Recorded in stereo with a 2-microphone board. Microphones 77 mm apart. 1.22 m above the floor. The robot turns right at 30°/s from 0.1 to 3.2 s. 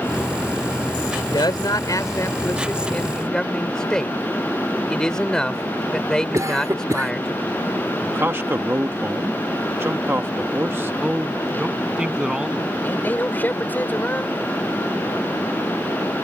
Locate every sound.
1.1 s a man speaking: 70° left (ahead or behind); by 7.3 s 10° left (ahead or behind)
6.3 s a cough: 45° right (ahead or behind)
8.0 s a man speaking: 30° right (ahead or behind)
11.0 s a man speaking: 10° right (ahead or behind)
12.8 s a man speaking: 25° left (ahead or behind)